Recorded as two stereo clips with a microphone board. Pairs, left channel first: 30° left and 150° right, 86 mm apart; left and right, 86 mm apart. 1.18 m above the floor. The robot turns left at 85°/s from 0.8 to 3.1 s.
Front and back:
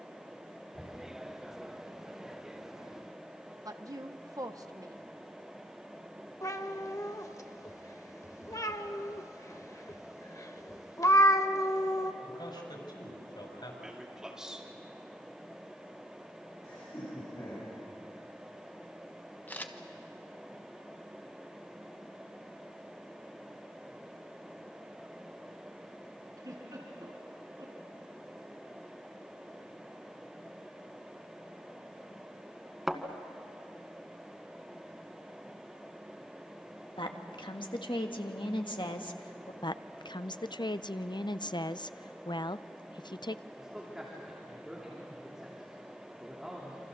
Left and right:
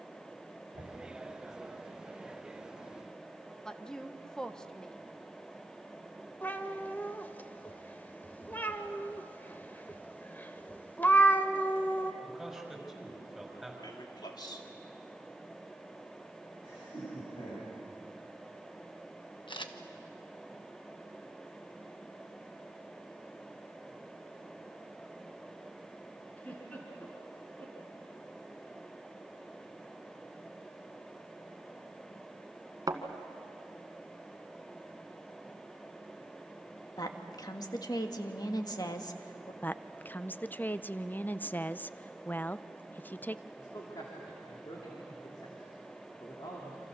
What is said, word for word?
But you forced me. Don't have memory plus. But comes the trades union and says, but comes the trades union and says, well, if you take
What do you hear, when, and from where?
0.7 s knocking: 65° right, 3.5 m; by 1.1 s 90° right, 3.5 m
3.6 s a woman speaking: 170° left, 1.0 m
6.4 s a cat meowing: 35° left, 1.1 m
12.2 s a man speaking: straight ahead, 5.5 m
13.8 s a man speaking: 125° left, 2.5 m
16.6 s laughter: 80° left, 8 m
19.5 s a camera shutter: 100° left, 1.2 m
26.4 s a giggle: 165° left, 5 m
32.9 s a thud: 65° right, 1.7 m
37.0 s a woman speaking: 50° left, 1.7 m
39.6 s a woman speaking: 25° left, 0.6 m
43.6 s a man speaking: 125° left, 3 m